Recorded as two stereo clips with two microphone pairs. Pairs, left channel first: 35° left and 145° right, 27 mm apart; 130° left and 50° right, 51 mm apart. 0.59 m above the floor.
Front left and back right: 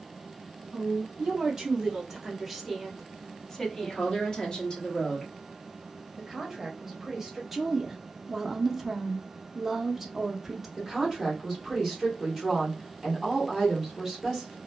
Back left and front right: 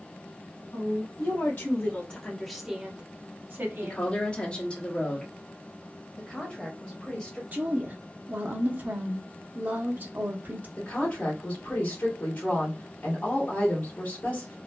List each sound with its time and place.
0.7 s a woman speaking: 155° left, 1.1 m; by 4.1 s 25° right, 0.9 m
3.8 s a woman speaking: 75° left, 1.1 m
6.2 s a woman speaking: 170° left, 1.0 m
7.5 s a woman speaking: 65° right, 0.6 m
10.8 s a woman speaking: 125° left, 1.3 m